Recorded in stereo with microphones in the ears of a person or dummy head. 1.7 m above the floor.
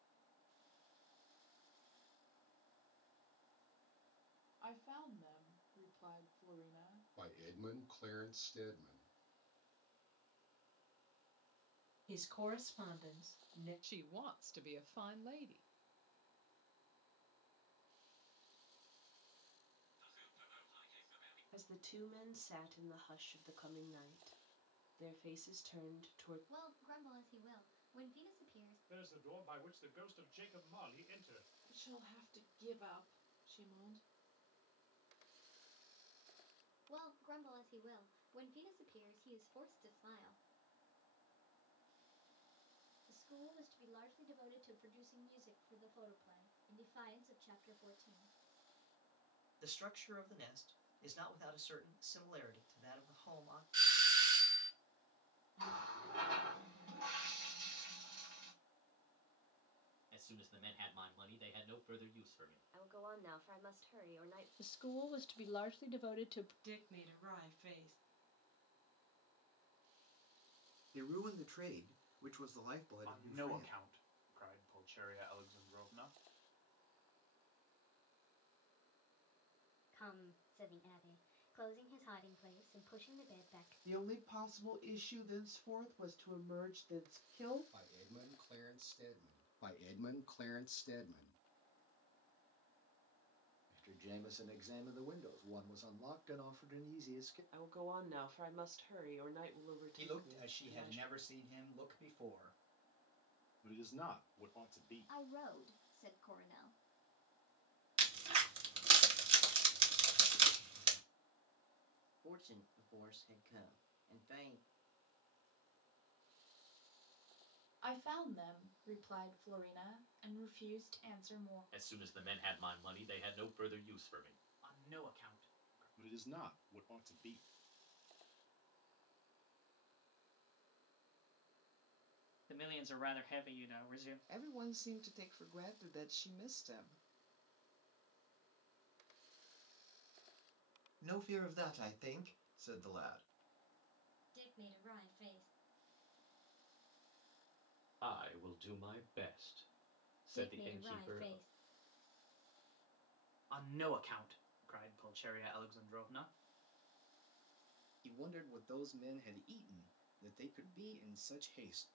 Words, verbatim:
I found them, replied Florina. By Edmund Clarence Stedman. His correspondence. She wants to be a fine lady. As the two men sat in the hush of the coming night, their faces turned toward... Well, grumble as he will, when Venus appears... There's the door by which the ghost of Jacob Marley entered. I shall have to give up, she moaned. Well, grumble as he will, when Venus appears, he is forced to smile. The school was to be largely devoted to producing music for the photoplay, in defiance of Chapter fourteen. The structure of the nest is not without a certain similarity to that of the home on... As soon as the men had my money, they had no further use for me. I will go on now, for I must hurry, or night... The school was to be largely devoted to... Dick made a wry face. They ruined the trade, which was the lifeblood of New France. On no account, cried Pulcheria Alexandrovna. Come, said the abbé, closing his hiding place and pushing the bed back. The only possible issue thenceforth was to emerge thence killed. By Edmund Clarence Stedman. By Edmund Clarence Stedman. After Jameson examined the windows, one was unlocked and offered an easy escape. I will go on now, for I must hurry, or night will overtake me. He looked as she had never seen him look before. But it is not what ought to be. I rode, said Coronel. Fortune, of course, had come, and fame. I found them, replied Florina, and refused to answer more. As soon as the men had my money, they had no further use for me. On no account. But it is not what ought to be. The millions are rather heavy, you know, resume. Everyone seemed to take for granted that she missed him. No fear of that, I think, said the lad. Dick made a wry face. I will do my best, said Dick the innkeeper. On no account, cried Pulcheria Alexandrovna. He wondered what those men had eaten, that they could be in such haste.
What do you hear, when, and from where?
4.6 s a woman speaking: 10° right (ahead or behind), 1.1 m
7.2 s a man speaking: 15° right (ahead or behind), 1.4 m
12.1 s a woman speaking: 25° right (ahead or behind), 1.6 m
13.8 s a woman speaking: 40° right (ahead or behind), 0.5 m
20.0 s whispering: 15° right (ahead or behind), 1.6 m
21.5 s a woman speaking: 65° right (ahead or behind), 1.4 m
26.5 s a woman speaking: 70° right (ahead or behind), 1.0 m
28.9 s a man speaking: 45° right (ahead or behind), 1.3 m
31.6 s a woman speaking: 10° right (ahead or behind), 1.0 m
36.9 s a woman speaking: 30° right (ahead or behind), 0.7 m
43.1 s a woman speaking: 55° right (ahead or behind), 1.0 m
49.6 s a man speaking: 55° right (ahead or behind), 1.4 m
53.7 s a doorbell: 15° right (ahead or behind), 0.9 m
55.6 s a running tap: 50° right (ahead or behind), 1.7 m
60.1 s a man speaking: 25° right (ahead or behind), 1.6 m
62.7 s a woman speaking: 15° right (ahead or behind), 0.6 m
64.6 s a woman speaking: 35° left (ahead or behind), 0.5 m
66.6 s a woman speaking: 60° right (ahead or behind), 1.5 m
70.9 s a man speaking: 80° right, 1.2 m
73.0 s a man speaking: 55° right (ahead or behind), 1.2 m
79.9 s a woman speaking: 5° left (ahead or behind), 0.7 m
83.8 s a woman speaking: 40° right (ahead or behind), 1.1 m
87.7 s a man speaking: 25° right (ahead or behind), 1.6 m
89.6 s a man speaking: 70° left (ahead or behind), 0.6 m
93.7 s a man speaking: 10° right (ahead or behind), 0.9 m
97.5 s a woman speaking: 40° right (ahead or behind), 0.6 m
100.0 s a man speaking: 25° right (ahead or behind), 1.6 m
103.6 s a man speaking: 20° left (ahead or behind), 0.8 m
105.1 s a woman speaking: 60° left (ahead or behind), 0.8 m
108.0 s a crack: 25° right (ahead or behind), 1.0 m
112.2 s a man speaking: 50° right (ahead or behind), 1.1 m
117.8 s a woman speaking: 55° right (ahead or behind), 1.4 m
121.7 s a man speaking: 50° right (ahead or behind), 1.3 m
124.6 s a man speaking: 20° right (ahead or behind), 1.6 m
126.0 s a man speaking: 5° left (ahead or behind), 0.7 m
132.5 s a man speaking: 60° left (ahead or behind), 0.7 m
134.3 s a woman speaking: 15° right (ahead or behind), 0.6 m
141.0 s a man speaking: 85° right, 0.9 m
144.3 s a woman speaking: 20° right (ahead or behind), 1.6 m
148.0 s a man speaking: 30° right (ahead or behind), 0.7 m
150.3 s a woman speaking: 60° left (ahead or behind), 0.6 m
153.5 s a man speaking: 55° right (ahead or behind), 1.0 m
158.0 s a man speaking: 40° right (ahead or behind), 0.8 m